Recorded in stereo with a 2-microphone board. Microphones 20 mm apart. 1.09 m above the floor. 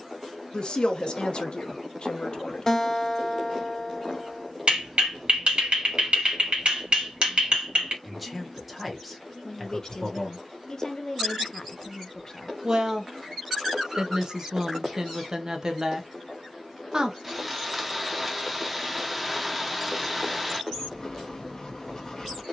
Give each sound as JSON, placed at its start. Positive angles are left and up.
{"t": 0.5, "sound": "a woman speaking", "side_deg": 50, "distance_m": 0.7}
{"t": 2.7, "sound": "a guitar", "side_deg": 20, "distance_m": 0.6}
{"t": 4.7, "sound": "a clap", "side_deg": -55, "distance_m": 1.5}
{"t": 8.0, "sound": "a man speaking", "side_deg": 0, "distance_m": 1.1}
{"t": 9.4, "sound": "a woman speaking", "side_deg": 20, "distance_m": 0.6}
{"t": 12.6, "sound": "a woman speaking", "side_deg": -30, "distance_m": 0.6}
{"t": 17.2, "sound": "sawing", "side_deg": -15, "distance_m": 0.5}
{"t": 20.7, "sound": "writing", "side_deg": 35, "distance_m": 0.7}